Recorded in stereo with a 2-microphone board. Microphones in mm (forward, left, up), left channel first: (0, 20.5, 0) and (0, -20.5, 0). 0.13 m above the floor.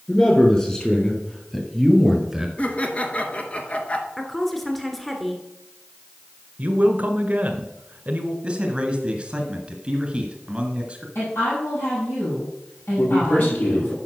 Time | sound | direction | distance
0.1 | a man speaking | 20° left (ahead or behind) | 4 m
2.6 | laughter | 35° left (ahead or behind) | 1.6 m
4.2 | a woman speaking | 5° left (ahead or behind) | 1.7 m
6.6 | a man speaking | 40° right (ahead or behind) | 1.3 m
8.4 | a man speaking | 25° right (ahead or behind) | 1.7 m
11.2 | a woman speaking | 65° left (ahead or behind) | 6 m
13.0 | a man speaking | 45° left (ahead or behind) | 4 m